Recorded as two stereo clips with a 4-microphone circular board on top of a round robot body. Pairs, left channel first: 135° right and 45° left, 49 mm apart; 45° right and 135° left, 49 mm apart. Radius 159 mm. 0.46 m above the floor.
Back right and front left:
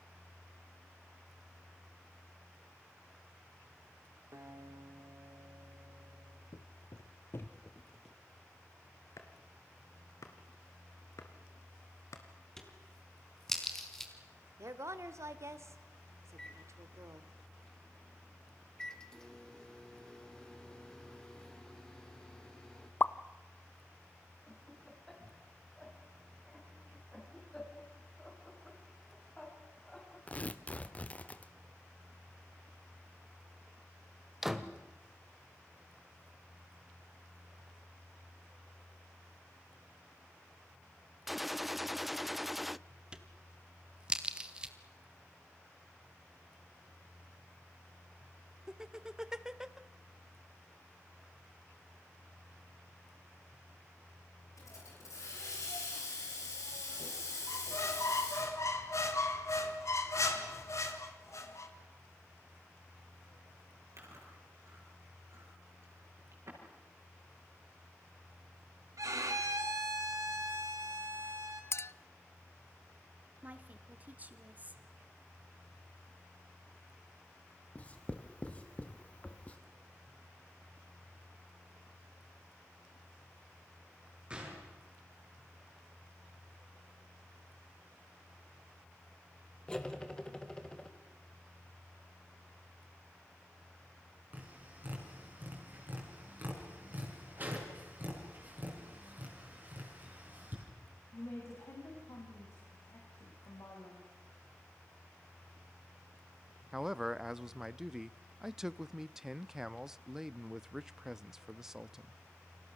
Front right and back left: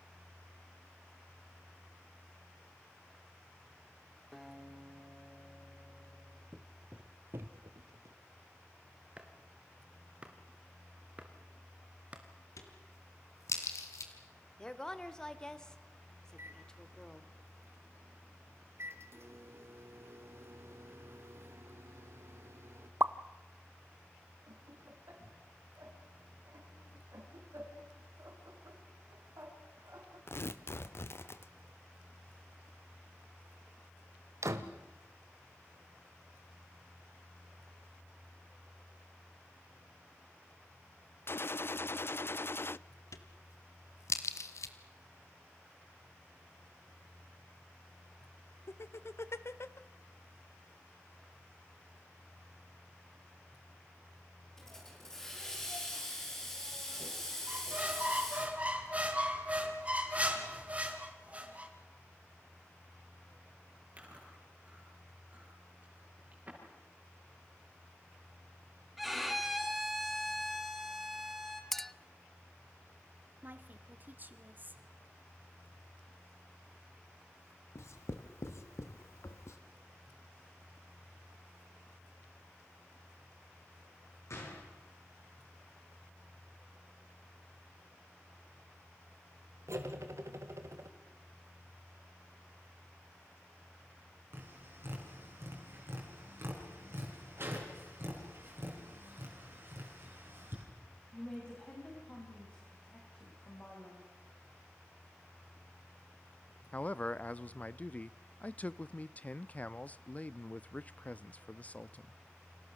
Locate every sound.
4.3 s a guitar: 45° left, 3.5 m
6.5 s footsteps: 140° right, 1.1 m; by 8.2 s 130° left, 0.9 m
9.2 s chopping: 160° right, 2 m
12.6 s a crack: 55° right, 3 m
14.6 s a woman speaking: 30° left, 1.9 m
16.4 s a microwave: 150° left, 1.9 m
23.0 s a pop: 175° left, 0.8 m
24.5 s laughter: 150° left, 6 m
30.3 s tearing paper: 75° right, 1.1 m
34.4 s a door slam: 130° left, 1.6 m
41.3 s a gunshot: 40° right, 0.6 m
43.1 s a crack: 30° right, 1.0 m
48.7 s laughter: 30° right, 1.3 m
54.6 s a hiss: 125° right, 5.5 m
57.5 s a squeak: 160° right, 2 m
64.0 s chewing: 75° left, 6.5 m
69.0 s a violin: 45° left, 2.5 m
71.7 s a clink: 130° right, 0.6 m
73.4 s a woman speaking: 95° left, 2.0 m
77.8 s writing: 70° right, 1.4 m
84.3 s a gunshot: 25° right, 6.5 m
89.7 s cutlery clinking: 150° left, 2 m
94.3 s tapping: 100° left, 5.5 m
101.1 s a woman speaking: 110° right, 5.5 m
106.7 s a man speaking: 25° right, 0.8 m